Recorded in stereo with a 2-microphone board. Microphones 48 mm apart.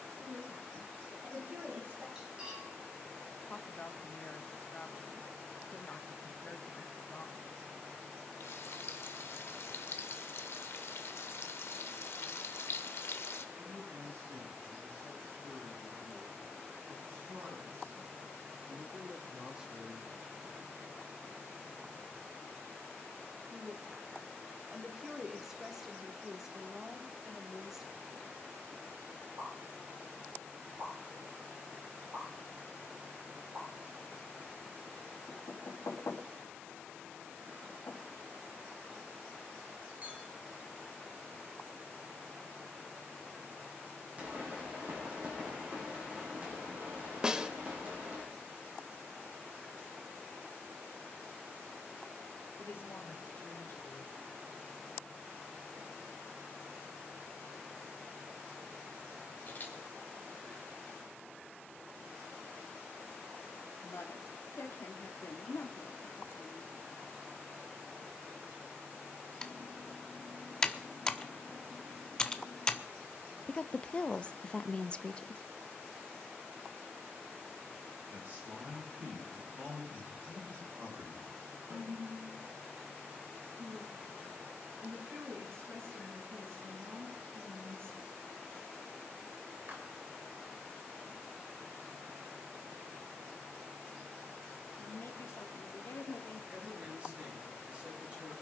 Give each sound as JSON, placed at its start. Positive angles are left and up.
{"t": 0.2, "sound": "a woman speaking", "side_deg": -35, "distance_m": 6.5}
{"t": 2.1, "sound": "cutlery clinking", "side_deg": -25, "distance_m": 5.0}
{"t": 3.5, "sound": "a woman speaking", "side_deg": 35, "distance_m": 1.0}
{"t": 8.4, "sound": "frying", "side_deg": 60, "distance_m": 0.9}
{"t": 13.6, "sound": "a man speaking", "side_deg": -80, "distance_m": 7.0}
{"t": 18.7, "sound": "a man speaking", "side_deg": -20, "distance_m": 1.7}
{"t": 23.5, "sound": "a woman speaking", "side_deg": -10, "distance_m": 2.5}
{"t": 29.4, "sound": "a pop", "side_deg": -40, "distance_m": 9.0}
{"t": 35.3, "sound": "knocking", "side_deg": 85, "distance_m": 3.5}
{"t": 40.0, "sound": "a clink", "side_deg": -35, "distance_m": 4.5}
{"t": 44.2, "sound": "a pop", "side_deg": -35, "distance_m": 9.0}
{"t": 47.2, "sound": "a snare drum", "side_deg": -15, "distance_m": 0.7}
{"t": 52.6, "sound": "a woman speaking", "side_deg": 55, "distance_m": 2.5}
{"t": 59.5, "sound": "a camera shutter", "side_deg": 45, "distance_m": 4.0}
{"t": 63.8, "sound": "a woman speaking", "side_deg": 70, "distance_m": 2.5}
{"t": 69.4, "sound": "typing on a keyboard", "side_deg": 15, "distance_m": 0.8}
{"t": 73.5, "sound": "a woman speaking", "side_deg": 25, "distance_m": 0.5}
{"t": 78.1, "sound": "a man speaking", "side_deg": -40, "distance_m": 9.5}
{"t": 81.7, "sound": "a snare drum", "side_deg": -50, "distance_m": 7.0}
{"t": 83.6, "sound": "a woman speaking", "side_deg": -75, "distance_m": 8.5}
{"t": 89.7, "sound": "a clap", "side_deg": -40, "distance_m": 3.5}
{"t": 94.8, "sound": "a woman speaking", "side_deg": 70, "distance_m": 1.6}
{"t": 96.5, "sound": "a man speaking", "side_deg": -30, "distance_m": 7.0}